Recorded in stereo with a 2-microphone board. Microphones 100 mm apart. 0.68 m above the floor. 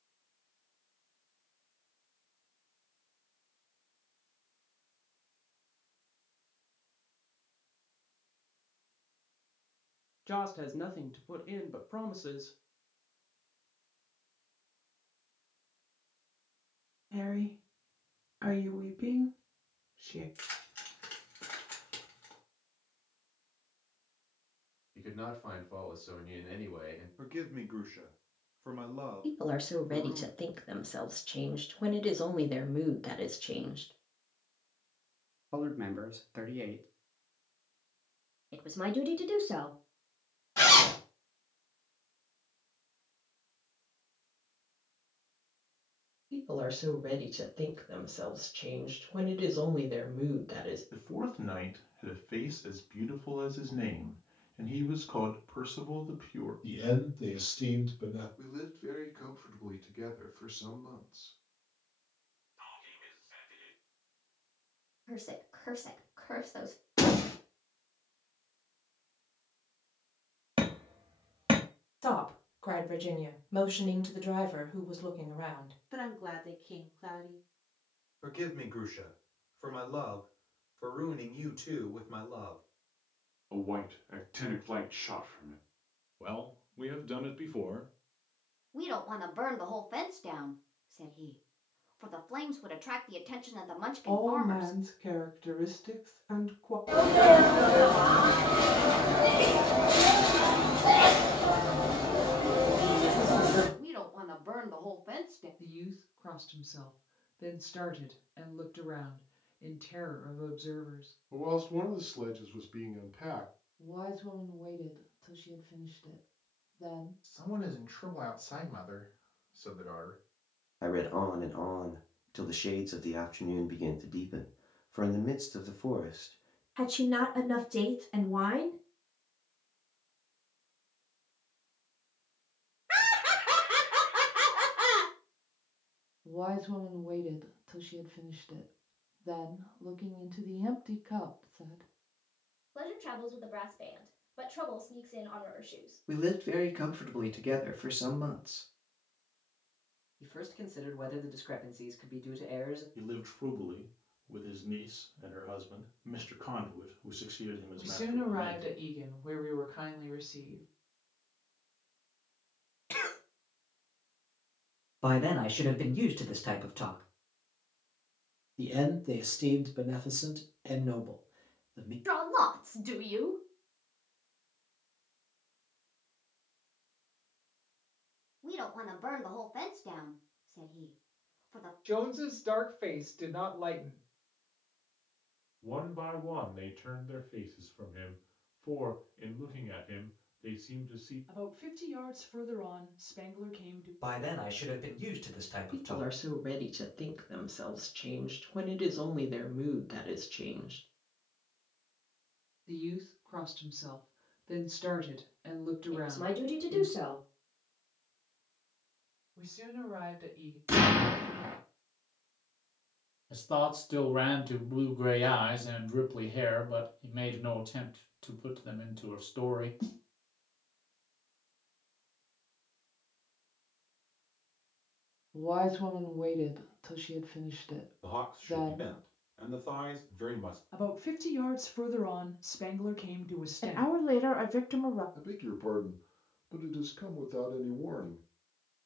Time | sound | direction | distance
10.3 | a woman speaking | 25° left (ahead or behind) | 0.5 m
17.1 | a woman speaking | 30° right (ahead or behind) | 0.7 m
20.4 | keys jangling | 20° left (ahead or behind) | 1.2 m
24.9 | a man speaking | 10° left (ahead or behind) | 1.7 m
27.2 | a man speaking | 20° right (ahead or behind) | 0.5 m
29.2 | a woman speaking | 10° left (ahead or behind) | 0.6 m
35.5 | a man speaking | 25° right (ahead or behind) | 0.5 m
38.5 | a woman speaking | 15° right (ahead or behind) | 0.5 m
40.6 | a zipper | 30° left (ahead or behind) | 1.9 m
46.3 | a woman speaking | 35° right (ahead or behind) | 0.9 m
50.9 | a man speaking | 20° left (ahead or behind) | 1.0 m
56.6 | a man speaking | 60° left (ahead or behind) | 1.6 m
58.4 | a man speaking | 25° left (ahead or behind) | 1.7 m
62.6 | whispering | 20° right (ahead or behind) | 1.4 m
65.1 | a woman speaking | 35° left (ahead or behind) | 1.5 m
67.0 | a door slam | 35° left (ahead or behind) | 0.6 m
70.6 | hammering | 55° right (ahead or behind) | 0.7 m
72.0 | a woman speaking | 65° left (ahead or behind) | 1.1 m
75.9 | a woman speaking | 15° left (ahead or behind) | 0.8 m
78.2 | a man speaking | 25° left (ahead or behind) | 1.9 m
83.5 | a man speaking | 15° right (ahead or behind) | 1.2 m
86.2 | a man speaking | 10° right (ahead or behind) | 0.6 m
88.7 | a woman speaking | 5° right (ahead or behind) | 0.8 m
94.1 | a woman speaking | 70° left (ahead or behind) | 1.6 m
96.9 | a sneeze | 50° left (ahead or behind) | 1.6 m
103.8 | a woman speaking | 20° right (ahead or behind) | 0.7 m
105.6 | a woman speaking | 25° left (ahead or behind) | 1.0 m
111.3 | a man speaking | 10° right (ahead or behind) | 1.0 m
113.8 | a woman speaking | 40° left (ahead or behind) | 1.2 m
117.2 | a man speaking | 15° left (ahead or behind) | 1.5 m
120.8 | a man speaking | 35° left (ahead or behind) | 0.6 m
126.8 | a woman speaking | 5° right (ahead or behind) | 0.7 m
132.9 | laughter | 15° right (ahead or behind) | 1.3 m
136.2 | a woman speaking | 10° right (ahead or behind) | 0.6 m
142.8 | a woman speaking | 10° left (ahead or behind) | 1.0 m
146.1 | a man speaking | 15° right (ahead or behind) | 0.6 m
150.2 | a man speaking | 30° left (ahead or behind) | 2 m
152.9 | a man speaking | 30° right (ahead or behind) | 0.7 m
157.8 | a woman speaking | 45° left (ahead or behind) | 1.5 m
162.9 | a cough | 20° left (ahead or behind) | 0.5 m
165.0 | a man speaking | 20° left (ahead or behind) | 1.3 m
168.6 | a man speaking | 25° right (ahead or behind) | 0.8 m
172.1 | a woman speaking | 20° right (ahead or behind) | 0.8 m
178.4 | a woman speaking | 25° left (ahead or behind) | 1.0 m
181.8 | a woman speaking | 10° right (ahead or behind) | 1.3 m
185.6 | a man speaking | 10° left (ahead or behind) | 1.6 m
191.3 | a woman speaking | 15° right (ahead or behind) | 0.9 m
194.0 | a man speaking | 35° left (ahead or behind) | 1.9 m
195.7 | a woman speaking | centre (ahead or behind) | 0.6 m
202.7 | a woman speaking | 15° right (ahead or behind) | 1.1 m
205.9 | a woman speaking | 30° left (ahead or behind) | 1.8 m
209.4 | a woman speaking | 30° right (ahead or behind) | 0.8 m
210.7 | an explosion | 25° right (ahead or behind) | 0.6 m
213.3 | a man speaking | 50° left (ahead or behind) | 0.8 m
219.8 | a snare drum | 40° left (ahead or behind) | 0.5 m
225.3 | a woman speaking | 10° left (ahead or behind) | 0.7 m
228.0 | a man speaking | 15° left (ahead or behind) | 1.9 m
230.7 | a woman speaking | 30° left (ahead or behind) | 0.6 m
233.6 | a woman speaking | 30° left (ahead or behind) | 0.5 m
235.2 | a man speaking | 30° left (ahead or behind) | 0.9 m